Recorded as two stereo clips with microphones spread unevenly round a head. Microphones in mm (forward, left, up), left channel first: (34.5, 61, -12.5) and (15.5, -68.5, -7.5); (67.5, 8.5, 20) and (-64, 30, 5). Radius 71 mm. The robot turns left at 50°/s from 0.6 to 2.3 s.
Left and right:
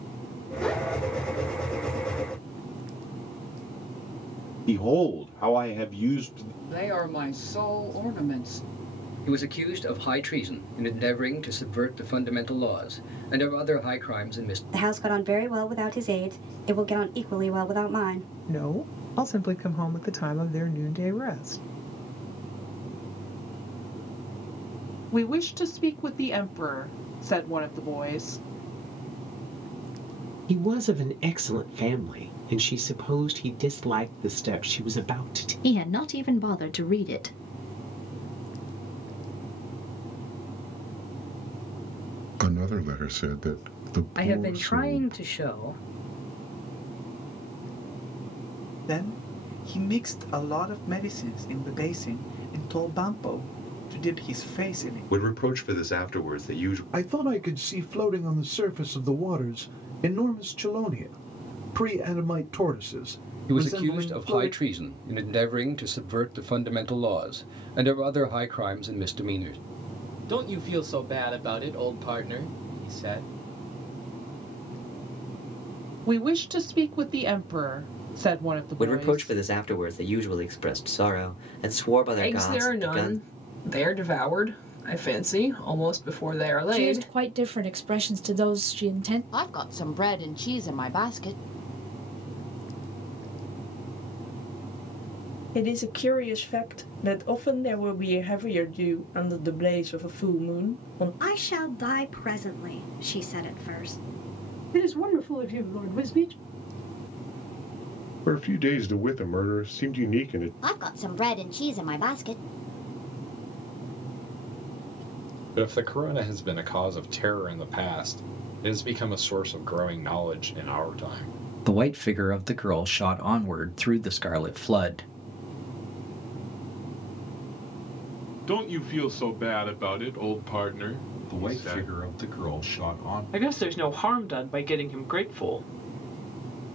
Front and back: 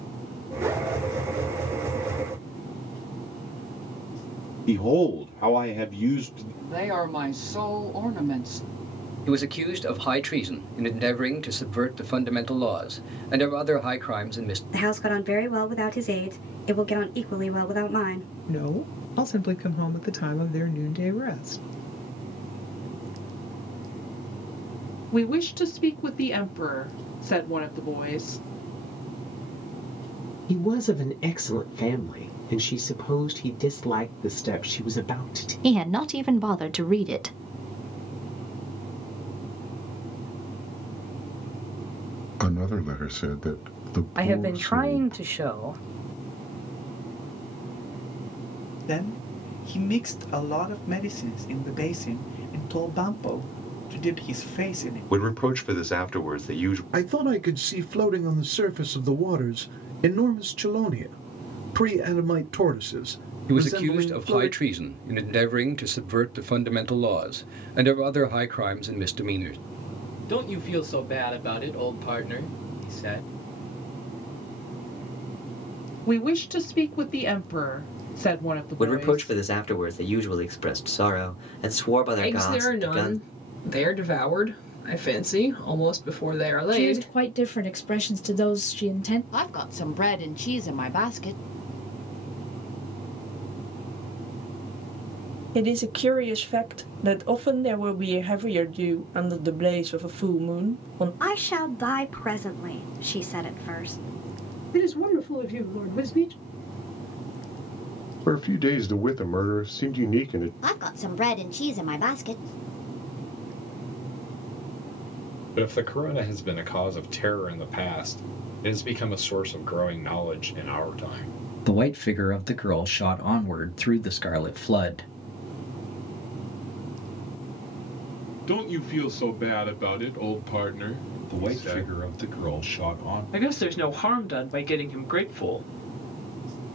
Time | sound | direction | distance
4.7 | a man speaking | 20° left | 0.8 m
6.6 | a woman speaking | 90° left | 1.0 m
9.3 | a man speaking | 80° left | 0.9 m
14.7 | a woman speaking | 40° right | 1.1 m
18.5 | a woman speaking | 10° left | 0.6 m
25.1 | a woman speaking | 15° left | 1.0 m
30.5 | a woman speaking | 65° right | 0.6 m
35.6 | a woman speaking | 90° left | 0.6 m
42.4 | a man speaking | 90° right | 0.6 m
44.2 | a man speaking | 95° left | 0.7 m
48.9 | a man speaking | 25° left | 1.0 m
55.1 | a man speaking | 75° left | 1.0 m
56.9 | a man speaking | 175° right | 0.5 m
63.5 | a man speaking | 155° right | 0.5 m
70.3 | a man speaking | 40° right | 1.0 m
76.1 | a woman speaking | 45° right | 1.1 m
78.8 | a man speaking | 35° left | 1.0 m
82.2 | a woman speaking | 10° left | 1.5 m
86.7 | a woman speaking | 55° right | 0.7 m
89.3 | a woman speaking | 25° left | 0.5 m
95.5 | a woman speaking | 120° left | 0.7 m
101.2 | a woman speaking | 70° left | 0.8 m
104.7 | a man speaking | straight ahead | 1.4 m
108.3 | a man speaking | 50° left | 0.6 m
110.6 | a woman speaking | 30° left | 0.6 m
115.6 | a man speaking | 45° right | 1.0 m
121.7 | a man speaking | 10° right | 0.6 m
128.5 | a man speaking | straight ahead | 0.9 m
131.3 | a man speaking | 20° left | 1.4 m
133.3 | a woman speaking | straight ahead | 1.1 m